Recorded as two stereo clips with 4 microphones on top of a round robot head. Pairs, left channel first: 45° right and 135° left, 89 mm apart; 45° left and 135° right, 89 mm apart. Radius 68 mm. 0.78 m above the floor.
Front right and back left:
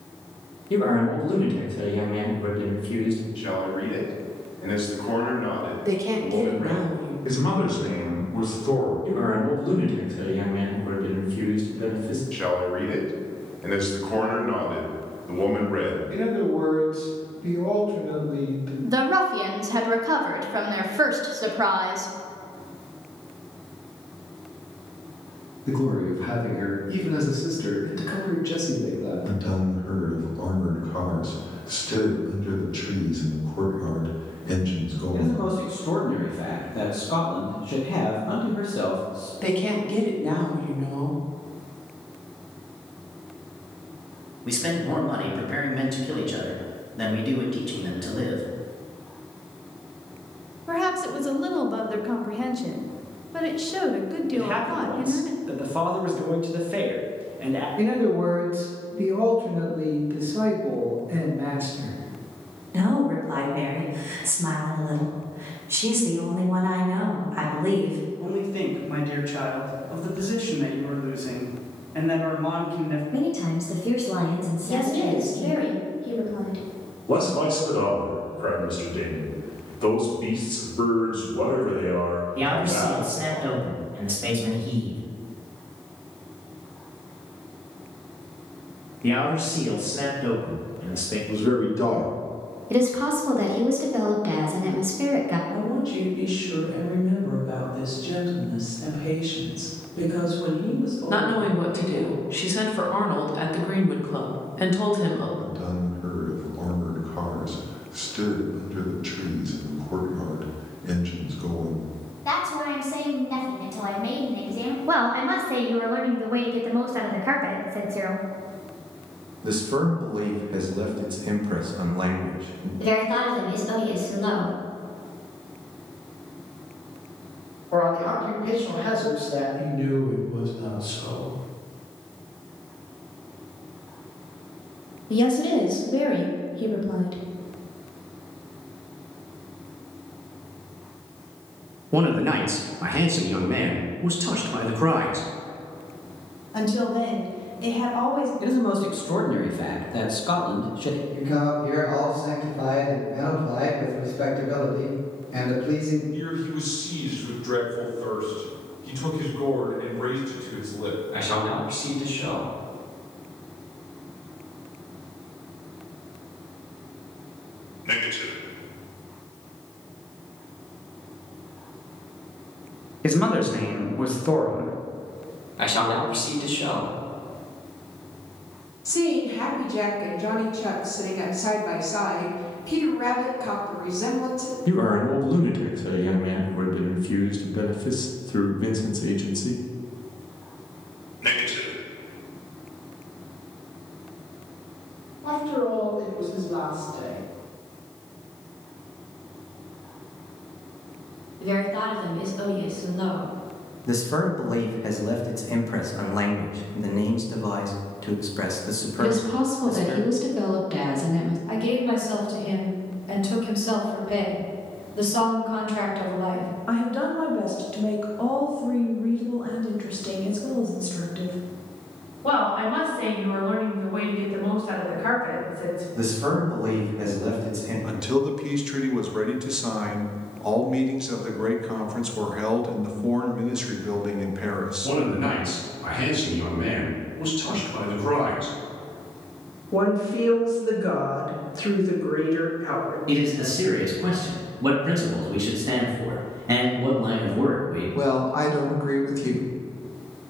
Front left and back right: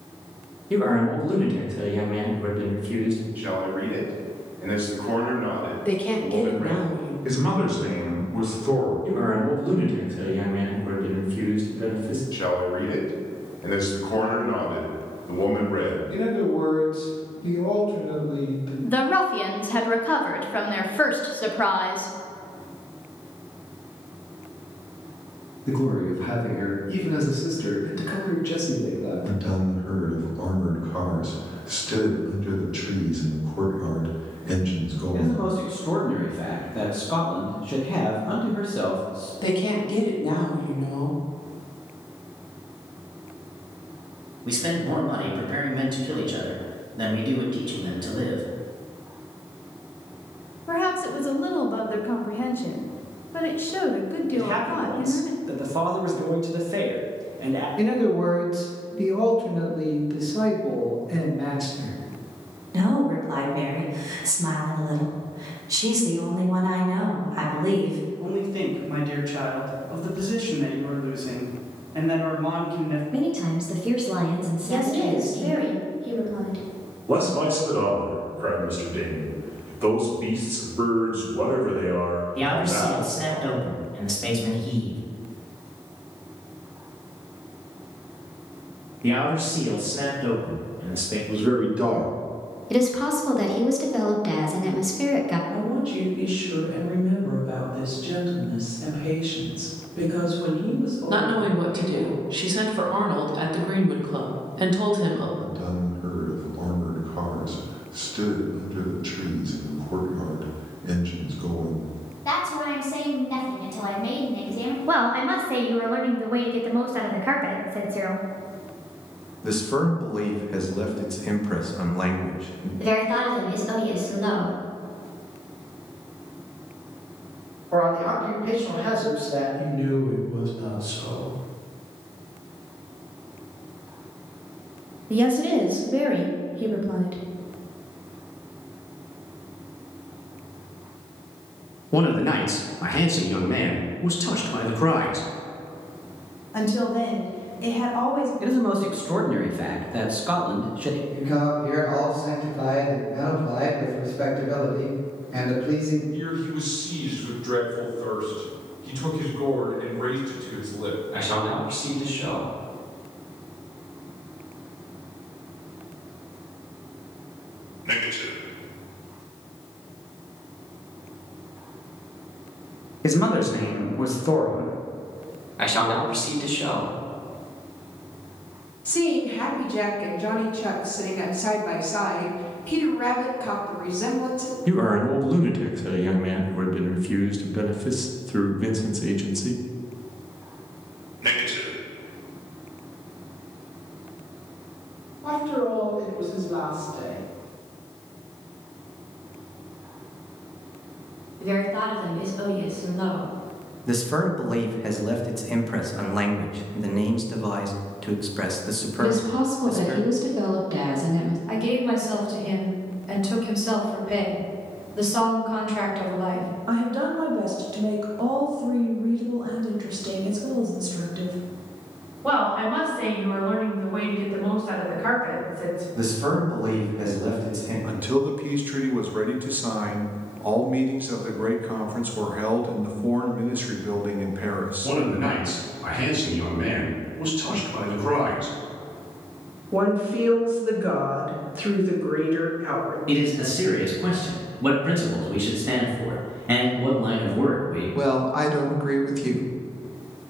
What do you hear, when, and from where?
0.7 s a man speaking: 50° right, 1.2 m
3.4 s a man speaking: 65° right, 1.2 m
5.8 s a woman speaking: 110° left, 0.7 m
7.2 s a man speaking: 50° right, 1.3 m
9.0 s a man speaking: 65° right, 1.7 m
12.3 s a man speaking: 35° left, 0.9 m
16.1 s a man speaking: 40° left, 0.9 m
18.8 s a woman speaking: 110° left, 0.5 m
25.7 s a man speaking: 10° right, 1.2 m
29.2 s a man speaking: 55° right, 1.6 m
35.1 s a man speaking: 30° right, 0.6 m
39.4 s a woman speaking: 30° left, 0.9 m
44.5 s a man speaking: 130° right, 1.2 m
50.7 s a woman speaking: 45° left, 0.5 m
54.3 s a man speaking: 160° right, 0.7 m
57.8 s a man speaking: 140° left, 0.9 m
62.7 s a woman speaking: 170° right, 0.9 m
68.2 s a man speaking: 105° right, 1.5 m
73.1 s a woman speaking: 65° right, 0.7 m
74.6 s a woman speaking: 50° right, 1.6 m
77.1 s a man speaking: 70° right, 1.6 m
82.3 s a man speaking: 125° left, 0.9 m
89.0 s a man speaking: 90° right, 0.7 m
91.3 s a man speaking: 65° right, 0.8 m
92.7 s a woman speaking: 135° left, 0.7 m
95.5 s a woman speaking: 60° right, 1.3 m
101.1 s a woman speaking: 105° right, 0.7 m
105.4 s a man speaking: 140° right, 1.0 m
112.2 s a woman speaking: 5° right, 1.1 m
114.9 s a woman speaking: 175° left, 0.5 m
119.4 s a man speaking: 130° left, 0.7 m
122.8 s a woman speaking: 55° right, 1.6 m
127.7 s a man speaking: 65° right, 2.0 m
129.5 s a man speaking: 85° right, 1.7 m
135.1 s a woman speaking: 65° right, 0.8 m
141.9 s a man speaking: 85° left, 0.6 m
146.5 s a woman speaking: 15° right, 1.0 m
148.4 s a man speaking: 60° right, 0.6 m
151.1 s a man speaking: 45° right, 1.9 m
156.1 s a man speaking: 95° right, 1.7 m
161.1 s a man speaking: 95° right, 1.9 m
167.8 s a man speaking: 90° right, 1.7 m
173.0 s a man speaking: 25° left, 0.7 m
175.6 s a man speaking: 35° right, 1.0 m
178.8 s a woman speaking: 20° right, 1.3 m
184.7 s a man speaking: 50° right, 0.6 m
191.2 s a man speaking: 95° right, 1.5 m
195.2 s a woman speaking: 55° right, 1.7 m
201.4 s a woman speaking: 70° right, 1.5 m
203.9 s a man speaking: 40° right, 0.7 m
209.0 s a woman speaking: 135° right, 0.7 m
211.5 s a woman speaking: 50° right, 1.3 m
216.7 s a woman speaking: 120° right, 0.6 m
222.2 s a woman speaking: 55° right, 1.9 m
225.9 s a man speaking: 175° right, 1.0 m
227.8 s a man speaking: 160° right, 0.5 m
234.8 s a man speaking: 60° right, 1.7 m
239.7 s a woman speaking: 70° right, 1.0 m
243.1 s a man speaking: 170° left, 1.3 m
247.9 s a woman speaking: 50° right, 0.6 m